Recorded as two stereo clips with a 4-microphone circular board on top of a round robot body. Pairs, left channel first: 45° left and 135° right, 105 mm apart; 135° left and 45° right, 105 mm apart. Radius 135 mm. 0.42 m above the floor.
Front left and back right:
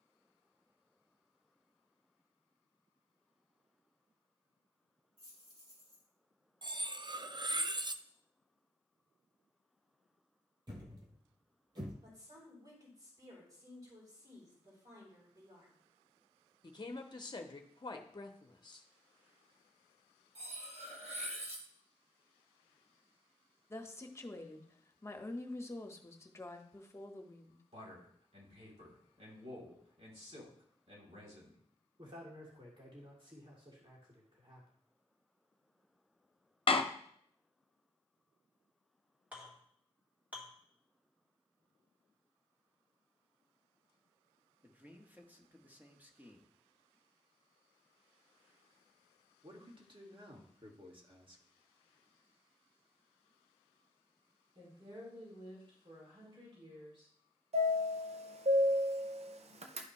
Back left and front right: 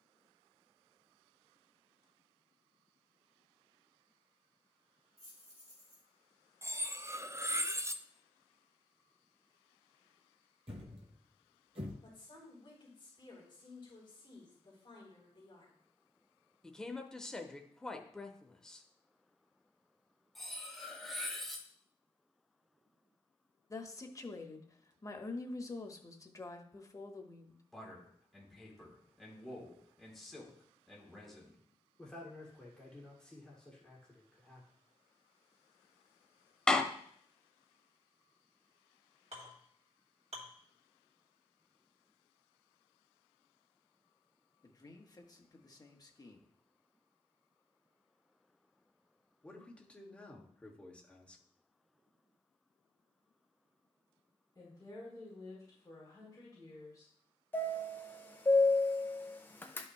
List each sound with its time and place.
5.2 s keys jangling: 100° right, 3.5 m
6.6 s cutlery clinking: 105° right, 0.5 m
10.7 s a thud: 85° right, 1.1 m
12.0 s a woman speaking: straight behind, 3 m
16.6 s a woman speaking: 55° left, 0.9 m
20.4 s cutlery clinking: 135° right, 1.5 m
23.7 s a woman speaking: 95° left, 1.2 m
27.7 s a man speaking: 135° right, 3 m
32.0 s a man speaking: 145° right, 2 m
36.7 s a door slam: 55° left, 0.8 m
39.3 s a clink: 60° right, 2.5 m
44.6 s a man speaking: 160° left, 1.3 m
49.4 s a man speaking: 150° right, 1.7 m
54.5 s a woman speaking: 160° right, 4.5 m
57.5 s a chime: 155° right, 0.6 m